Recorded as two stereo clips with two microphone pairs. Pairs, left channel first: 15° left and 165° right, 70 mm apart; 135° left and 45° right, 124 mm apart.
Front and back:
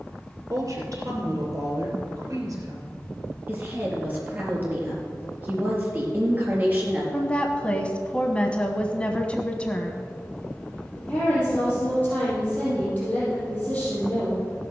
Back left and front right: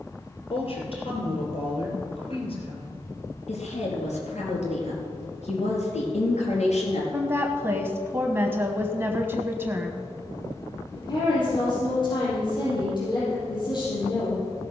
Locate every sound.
0.5 s a woman speaking: 155° left, 3 m
3.5 s a woman speaking: 130° left, 4.5 m
7.1 s a woman speaking: 20° right, 1.0 m
11.0 s a woman speaking: 80° left, 5.5 m